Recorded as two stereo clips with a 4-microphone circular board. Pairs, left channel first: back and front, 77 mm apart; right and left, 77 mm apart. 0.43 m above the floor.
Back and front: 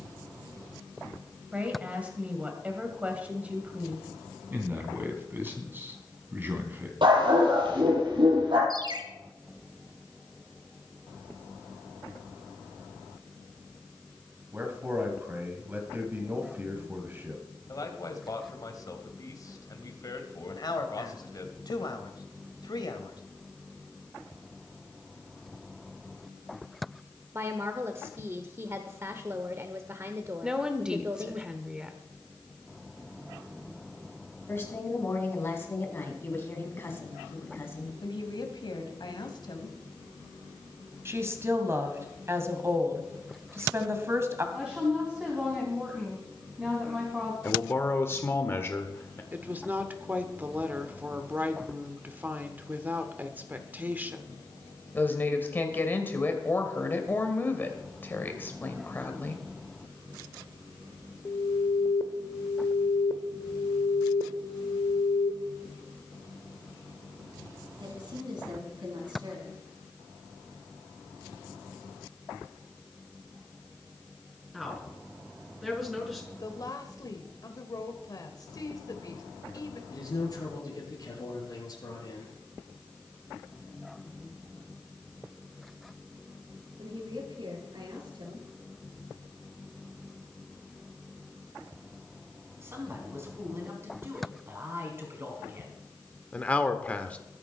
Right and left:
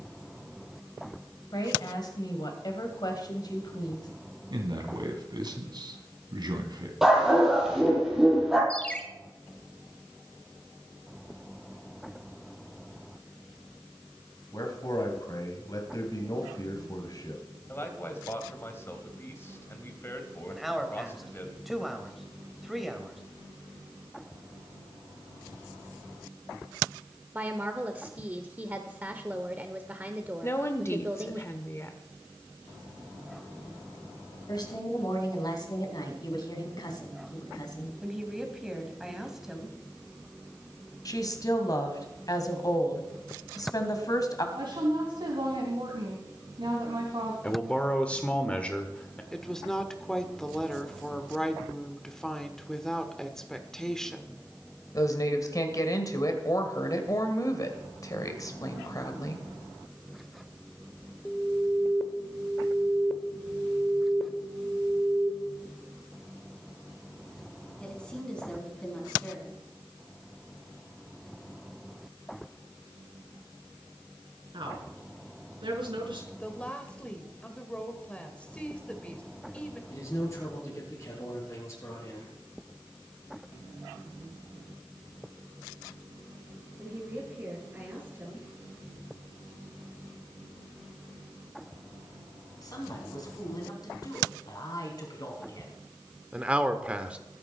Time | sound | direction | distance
1.5 | a woman speaking | 70° right | 2.5 m
4.5 | a man speaking | 65° left | 2.5 m
7.0 | a dog barking | 5° left | 5 m
8.7 | a ringtone | 15° right | 1.4 m
14.5 | a man speaking | 60° right | 2.5 m
17.7 | a man speaking | 145° right | 2.5 m
20.5 | a man speaking | straight behind | 2.5 m
27.3 | a woman speaking | 35° left | 1.0 m
30.4 | a woman speaking | 70° right | 1.4 m
34.5 | a woman speaking | 120° right | 4 m
38.0 | a woman speaking | 175° left | 2.5 m
41.0 | a woman speaking | 55° right | 2.5 m
44.5 | a woman speaking | 80° left | 3 m
47.4 | a man speaking | 150° right | 1.3 m
49.3 | a woman speaking | 15° right | 1.3 m
54.9 | a woman speaking | 120° right | 2 m
61.2 | an alarm | 160° right | 1.1 m
67.8 | a woman speaking | 10° right | 5 m
74.5 | a woman speaking | 90° left | 4.5 m
76.3 | a woman speaking | 160° right | 1.7 m
79.9 | a man speaking | 140° right | 7 m
86.8 | a woman speaking | 25° left | 7 m
92.6 | a man speaking | 55° right | 4.5 m
96.3 | a man speaking | 140° left | 1.1 m